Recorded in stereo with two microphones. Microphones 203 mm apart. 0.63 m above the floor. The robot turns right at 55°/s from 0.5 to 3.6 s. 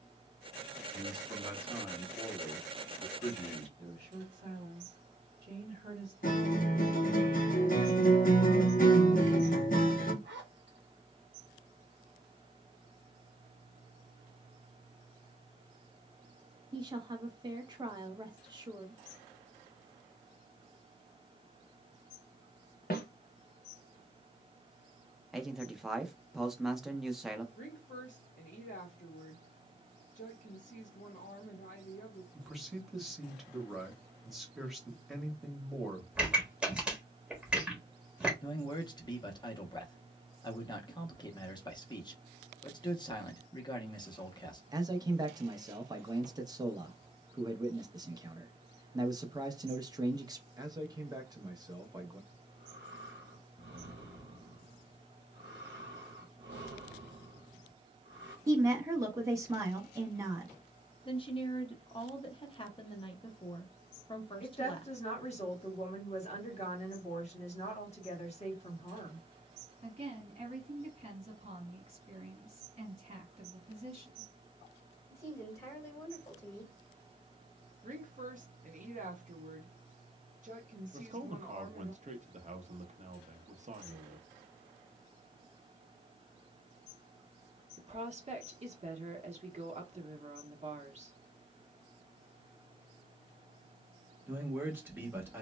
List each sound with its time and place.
0.9 s a man speaking: 50° right, 1.1 m; by 3.7 s 95° left, 1.1 m
3.8 s a woman speaking: 40° right (ahead or behind), 1.1 m
6.2 s a guitar: 45° left (ahead or behind), 0.6 m
10.2 s a zipper: 65° right (ahead or behind), 0.8 m
16.7 s a woman speaking: 20° right (ahead or behind), 0.5 m
22.9 s a snare drum: 50° left (ahead or behind), 0.6 m
25.3 s a man speaking: centre (ahead or behind), 0.6 m
27.6 s a woman speaking: 45° left (ahead or behind), 0.8 m
32.3 s a man speaking: centre (ahead or behind), 1.0 m
36.1 s a pop: 5° right (ahead or behind), 1.2 m
38.4 s a man speaking: 25° left (ahead or behind), 0.6 m
44.7 s a man speaking: 20° right (ahead or behind), 0.5 m
50.6 s a man speaking: 20° right (ahead or behind), 0.6 m
52.3 s breathing: 80° right, 0.9 m
58.5 s a woman speaking: 15° right (ahead or behind), 0.5 m
61.0 s a woman speaking: 30° left (ahead or behind), 0.7 m
64.4 s a woman speaking: 35° left (ahead or behind), 1.1 m
69.8 s a woman speaking: 35° right (ahead or behind), 1.6 m
75.1 s a woman speaking: 15° left (ahead or behind), 1.3 m
77.8 s a woman speaking: 40° right (ahead or behind), 0.8 m
80.9 s a man speaking: 40° right (ahead or behind), 0.6 m
87.8 s a woman speaking: 35° right (ahead or behind), 0.8 m
94.3 s a man speaking: 10° right (ahead or behind), 0.9 m